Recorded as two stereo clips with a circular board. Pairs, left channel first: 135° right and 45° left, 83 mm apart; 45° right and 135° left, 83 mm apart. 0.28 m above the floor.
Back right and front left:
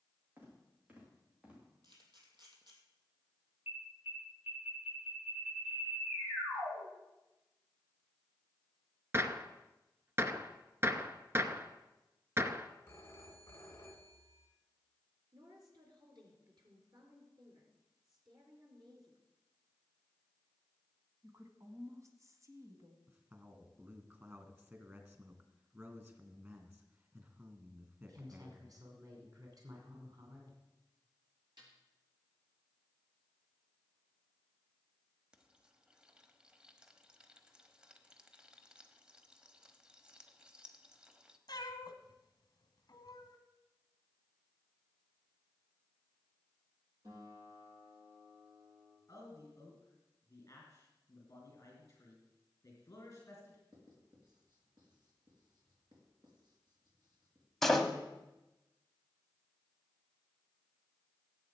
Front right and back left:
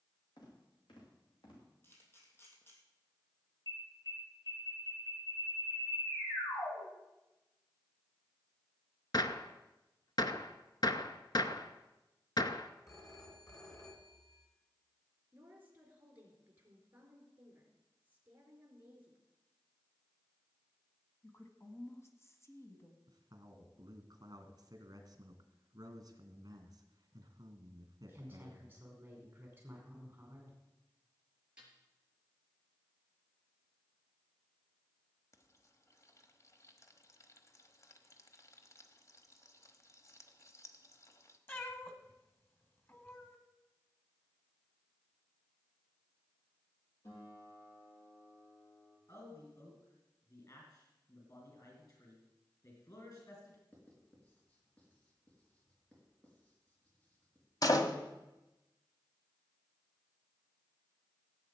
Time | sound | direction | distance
0.4 | footsteps | 20° right | 6.5 m
1.8 | a camera shutter | 15° left | 2.5 m
3.7 | an alarm | 15° right | 4.5 m
9.1 | a gunshot | 15° right | 0.7 m
12.9 | a phone ringing | 85° right | 1.9 m
15.3 | a woman speaking | 70° left | 4 m
21.2 | a woman speaking | 5° left | 1.7 m
23.1 | a man speaking | 100° left | 2.5 m
28.0 | a woman speaking | 75° left | 2.5 m
31.6 | a snare drum | 55° left | 6 m
35.3 | frying | 30° right | 0.9 m
41.5 | a cat meowing | 105° right | 1.2 m
47.0 | a guitar | straight ahead | 6.5 m
49.1 | a man speaking | 85° right | 4 m
53.7 | writing | 25° left | 4 m
57.6 | a door slam | 50° right | 1.0 m